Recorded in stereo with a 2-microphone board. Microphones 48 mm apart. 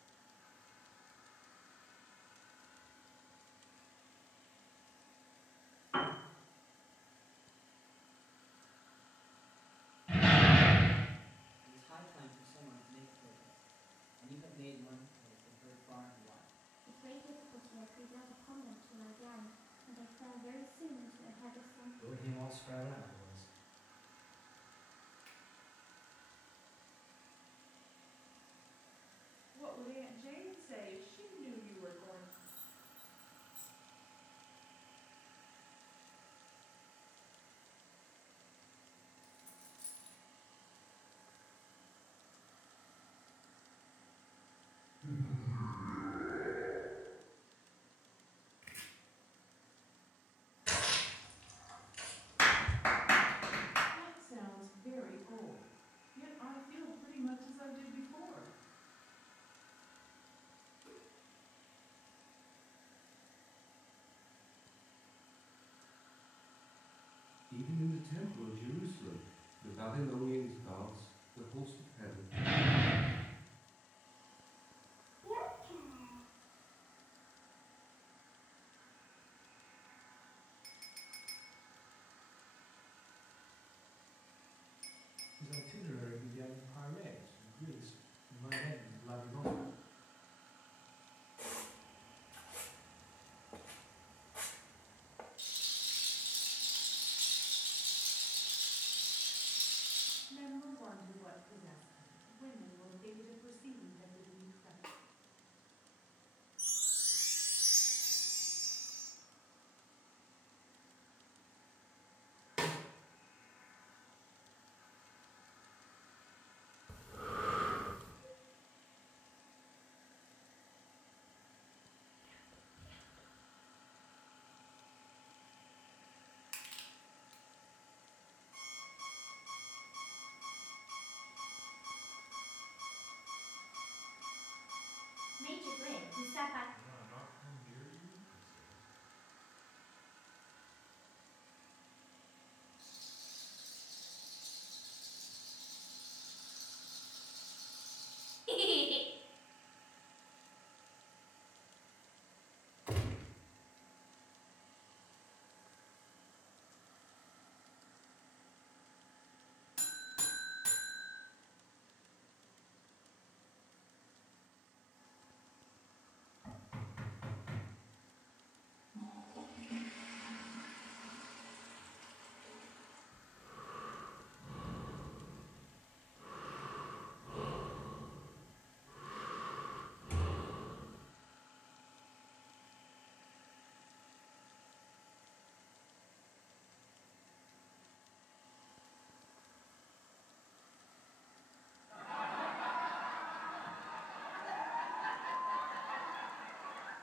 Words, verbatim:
What would Aunt Jane say if she knew you were going? That sounds very old, yet I feel pretty much as I did before. Even in the temple of Jerusalem, the Babylonians gods, the host of heaven. His itinerary began in Piraeus, in Greece, and might end in Babylonia. Men will wonder what possessed him. Women will think it perceived and it be Christ. Major Grim, who sat by... No, not come near you.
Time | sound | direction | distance
5.9 | a piano | 60° left (ahead or behind) | 1.0 m
10.1 | a door slam | 20° left (ahead or behind) | 0.7 m
11.7 | a man speaking | 20° left (ahead or behind) | 1.9 m
16.9 | a woman speaking | 25° left (ahead or behind) | 1.1 m
22.0 | a man speaking | 25° left (ahead or behind) | 1.5 m
25.2 | a finger snap | 15° left (ahead or behind) | 1.6 m
29.5 | a woman speaking | 25° right (ahead or behind) | 1.1 m
32.3 | keys jangling | 25° left (ahead or behind) | 1.2 m
39.2 | a dropped coin | 20° left (ahead or behind) | 0.9 m
45.0 | laughter | 50° left (ahead or behind) | 1.6 m
48.6 | chopping | 65° right (ahead or behind) | 0.8 m
50.7 | a splash | 20° left (ahead or behind) | 1.1 m
52.4 | a clap | 50° left (ahead or behind) | 1.2 m
53.9 | a woman speaking | 20° left (ahead or behind) | 1.9 m
60.8 | a whoosh | 20° left (ahead or behind) | 1.4 m
67.5 | a man speaking | 20° left (ahead or behind) | 1.2 m
72.3 | a door slam | 25° right (ahead or behind) | 0.7 m
75.2 | a child speaking | 35° right (ahead or behind) | 0.9 m
80.6 | a clink | centre (ahead or behind) | 0.7 m
85.4 | a man speaking | 30° left (ahead or behind) | 1.2 m
88.5 | tapping | 25° left (ahead or behind) | 1.3 m
91.4 | a squeak | 35° left (ahead or behind) | 0.7 m
95.4 | a rattle | 40° right (ahead or behind) | 0.9 m
100.3 | a woman speaking | 20° left (ahead or behind) | 1.3 m
104.8 | a snare drum | 20° left (ahead or behind) | 0.7 m
106.6 | a chime | 70° right (ahead or behind) | 0.6 m
112.6 | a snare drum | 15° right (ahead or behind) | 0.6 m
116.9 | breathing | 15° left (ahead or behind) | 1.1 m
118.2 | a cowbell | 40° left (ahead or behind) | 1.6 m
122.2 | whispering | 35° left (ahead or behind) | 1.3 m
126.5 | crushing | 15° left (ahead or behind) | 0.6 m
128.5 | an alarm clock | 55° left (ahead or behind) | 1.4 m
135.4 | a woman speaking | 10° left (ahead or behind) | 1.5 m
136.7 | a man speaking | 20° right (ahead or behind) | 1.2 m
142.8 | a rattle | 10° left (ahead or behind) | 1.3 m
148.5 | a giggle | 15° right (ahead or behind) | 0.8 m
152.9 | a gunshot | 35° right (ahead or behind) | 0.6 m
159.8 | a buzzer | 15° left (ahead or behind) | 0.8 m
166.4 | knocking | 30° left (ahead or behind) | 1.6 m
168.9 | a toilet flushing | 15° left (ahead or behind) | 0.6 m
173.1 | breathing | 5° left (ahead or behind) | 1.1 m
180.1 | a thud | 45° left (ahead or behind) | 0.6 m
191.9 | laughter | 20° left (ahead or behind) | 1.0 m